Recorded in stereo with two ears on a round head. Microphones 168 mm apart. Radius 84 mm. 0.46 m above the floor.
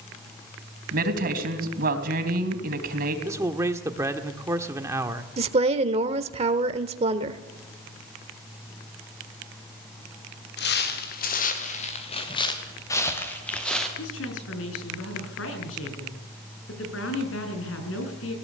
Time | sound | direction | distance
0.9 | a woman speaking | 50° right (ahead or behind) | 3.5 m
3.2 | a man speaking | 15° right (ahead or behind) | 1.3 m
5.4 | a woman speaking | 35° right (ahead or behind) | 1.2 m
10.6 | footsteps | 65° left (ahead or behind) | 4 m
14.0 | a woman speaking | 80° left | 6 m